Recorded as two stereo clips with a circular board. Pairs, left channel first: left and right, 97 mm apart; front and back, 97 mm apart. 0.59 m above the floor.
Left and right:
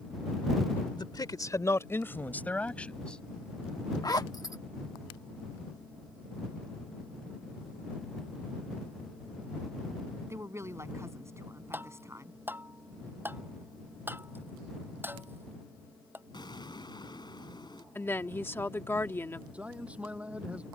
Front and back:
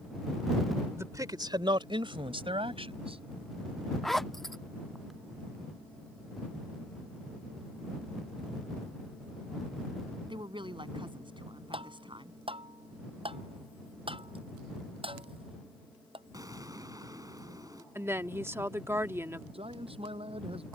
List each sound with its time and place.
0.9 s a man speaking: 120° left; by 3.2 s 170° left
4.0 s a zipper: 85° left
10.3 s a woman speaking: 150° right
11.7 s tapping: 160° right
16.3 s an explosion: 130° left
17.9 s a woman speaking: 140° left
19.5 s a man speaking: 165° right